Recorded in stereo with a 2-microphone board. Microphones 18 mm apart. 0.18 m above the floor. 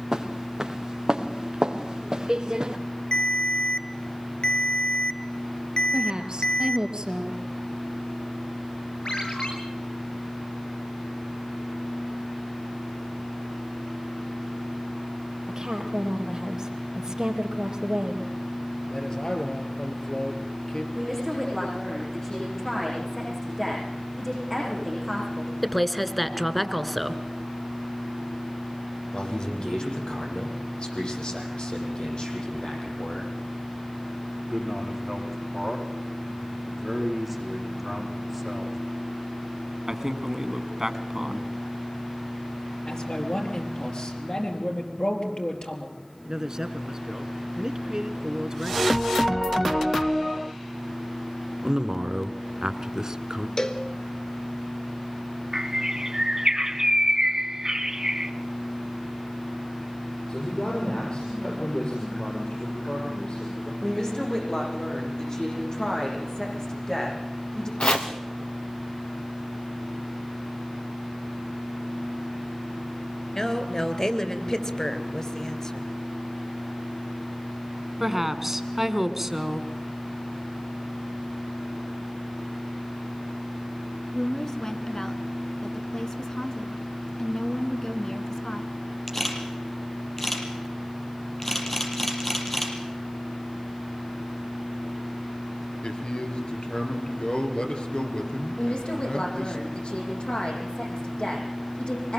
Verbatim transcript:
Perhaps. I hope so. A cat ran out of the house and scampered across the way. And as I went out on the floor, came... Mister Whitlock heard that she had been tried and sentenced to death. He did everything possible. The place has that drawback also. While he's engaged with the cardinal, screeched the sacristan again, shrieking back in horror. Could not have helped Carl. Very easily drowned himself. I think when we look back upon... As by one impulse, men and women broke into a tumult. Another zeppelin was built, and it created the world's record. On the morrow, after this con... So he got an axe, but one business when Mister Whitlock learned that she had been tried and sentenced to death, he did... No, no, they live in Pittsburgh, was the answer. Perhaps. I hope so. Rumors went about that the place was haunted, and no one would go near the spot. If he is determined to go, let us go with him. When Mister Whitlock learned that she had been tried and sentenced to death, he did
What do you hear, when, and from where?
0.1 s footsteps: 30° right (ahead or behind), 4 m; by 2.8 s 45° right (ahead or behind), 2.5 m
3.1 s a ringtone: 65° left (ahead or behind), 1.2 m
5.9 s a woman speaking: 50° right (ahead or behind), 4 m
9.1 s a ringtone: 55° left (ahead or behind), 8.5 m
15.5 s a woman speaking: 35° right (ahead or behind), 4.5 m
18.9 s a man speaking: 45° left (ahead or behind), 4 m
20.9 s a woman speaking: 15° left (ahead or behind), 10 m
25.6 s a woman speaking: 5° left (ahead or behind), 1.7 m
29.1 s a man speaking: 60° left (ahead or behind), 7.5 m
34.5 s a man speaking: centre (ahead or behind), 8.5 m
39.9 s a man speaking: 30° right (ahead or behind), 1.6 m
42.9 s a man speaking: 60° left (ahead or behind), 4.5 m
46.2 s a man speaking: 35° right (ahead or behind), 2 m
51.6 s a man speaking: 40° right (ahead or behind), 1.6 m
53.6 s a cowbell: 40° left (ahead or behind), 1.7 m
55.5 s a bird: 30° right (ahead or behind), 1.2 m
60.3 s a man speaking: 60° left (ahead or behind), 7.5 m
63.8 s a woman speaking: 40° left (ahead or behind), 10 m
67.8 s chopping: 80° left, 3.5 m
73.3 s a woman speaking: 35° left (ahead or behind), 2.5 m
78.0 s a woman speaking: 15° right (ahead or behind), 1.7 m
84.1 s a woman speaking: 35° left (ahead or behind), 1.9 m
89.1 s a camera shutter: 20° left (ahead or behind), 5 m
95.8 s a man speaking: 70° left (ahead or behind), 3.5 m
98.6 s a woman speaking: 75° left (ahead or behind), 7 m